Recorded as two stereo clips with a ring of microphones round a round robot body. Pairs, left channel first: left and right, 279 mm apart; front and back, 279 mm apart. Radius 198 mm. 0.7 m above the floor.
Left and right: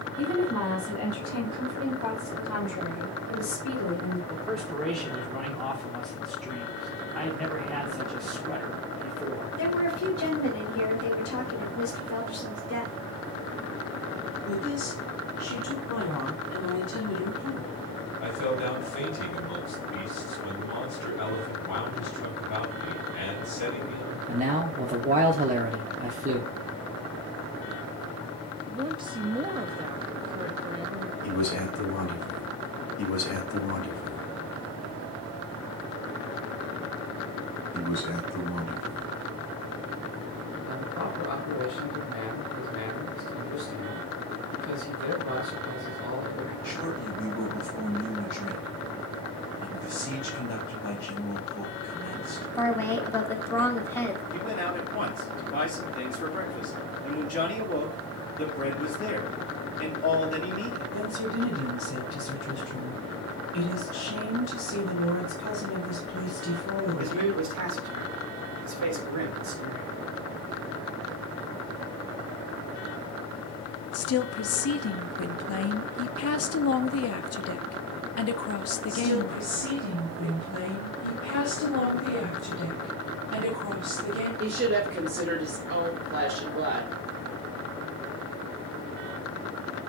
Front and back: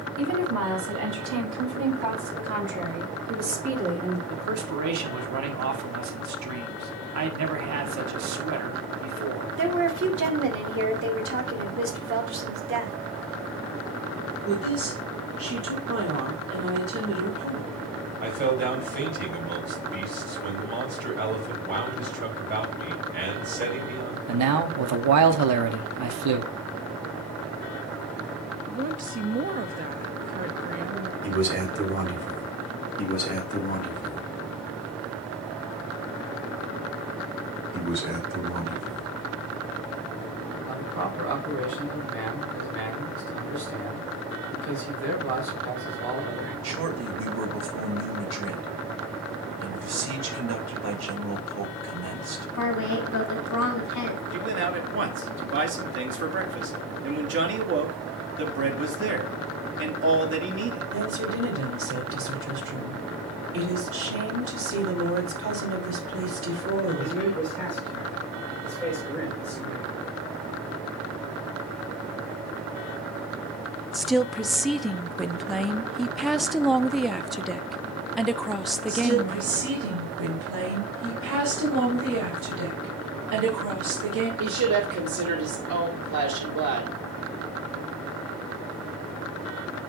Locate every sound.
0.2 s a woman speaking: 145° left, 5.5 m; by 4.2 s 115° left, 2.5 m
4.3 s a man speaking: straight behind, 1.5 m
9.6 s a woman speaking: 140° left, 3 m
14.4 s a woman speaking: 140° left, 2 m
18.2 s a man speaking: 130° left, 3.5 m
24.3 s a man speaking: 160° right, 0.9 m
28.7 s a woman speaking: 150° right, 0.6 m
31.2 s a man speaking: 130° left, 3 m
33.0 s a man speaking: 60° left, 1.8 m
37.7 s a man speaking: 135° left, 3.5 m
40.6 s a man speaking: 135° left, 3.5 m
46.6 s a man speaking: 150° left, 3 m
52.5 s a woman speaking: 10° left, 2 m
54.3 s a man speaking: 150° left, 1.8 m
60.9 s a woman speaking: 140° left, 3 m
67.0 s a man speaking: 85° right, 2.5 m
73.9 s a woman speaking: 90° left, 0.8 m
78.9 s a woman speaking: 140° left, 3 m
84.4 s a woman speaking: 150° right, 1.8 m